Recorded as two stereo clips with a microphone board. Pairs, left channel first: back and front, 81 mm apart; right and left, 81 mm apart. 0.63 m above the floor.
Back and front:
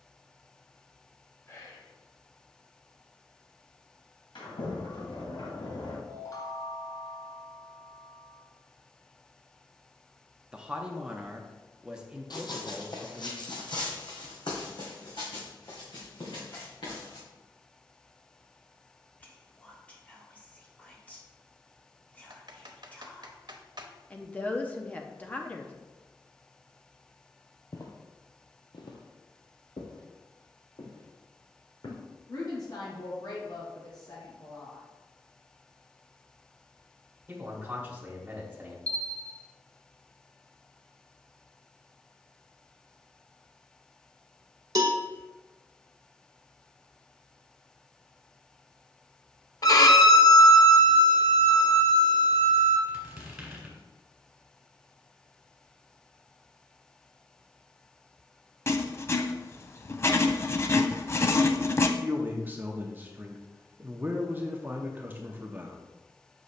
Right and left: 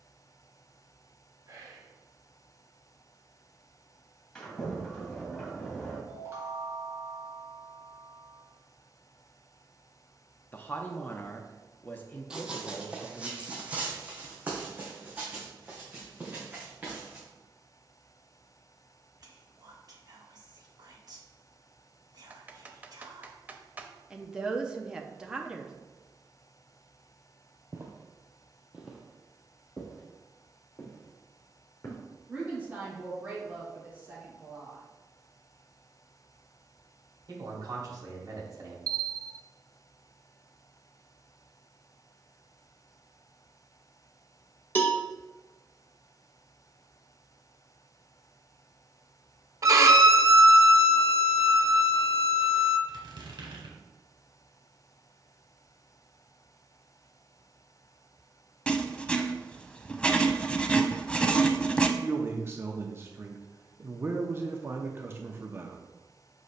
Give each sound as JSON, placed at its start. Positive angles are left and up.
{"t": 1.5, "sound": "whispering", "azimuth_deg": 130, "distance_m": 1.5}
{"t": 4.3, "sound": "a sliding door", "azimuth_deg": -170, "distance_m": 2.0}
{"t": 6.1, "sound": "a chime", "azimuth_deg": 145, "distance_m": 1.0}
{"t": 10.5, "sound": "a man speaking", "azimuth_deg": -65, "distance_m": 0.7}
{"t": 12.3, "sound": "running footsteps", "azimuth_deg": 170, "distance_m": 1.1}
{"t": 19.2, "sound": "whispering", "azimuth_deg": 110, "distance_m": 1.4}
{"t": 22.3, "sound": "typing on a keyboard", "azimuth_deg": 25, "distance_m": 0.7}
{"t": 24.1, "sound": "a woman speaking", "azimuth_deg": 155, "distance_m": 0.7}
{"t": 27.7, "sound": "footsteps", "azimuth_deg": 140, "distance_m": 1.1}
{"t": 32.3, "sound": "a woman speaking", "azimuth_deg": 160, "distance_m": 1.5}
{"t": 37.3, "sound": "a man speaking", "azimuth_deg": 65, "distance_m": 1.8}
{"t": 38.9, "sound": "a bell", "azimuth_deg": 110, "distance_m": 0.5}
{"t": 44.8, "sound": "a cowbell", "azimuth_deg": -25, "distance_m": 0.7}
{"t": 49.6, "sound": "a violin", "azimuth_deg": 140, "distance_m": 0.6}
{"t": 52.9, "sound": "a squeak", "azimuth_deg": 80, "distance_m": 1.9}
{"t": 58.7, "sound": "writing", "azimuth_deg": -160, "distance_m": 0.5}
{"t": 62.0, "sound": "a man speaking", "azimuth_deg": 50, "distance_m": 0.7}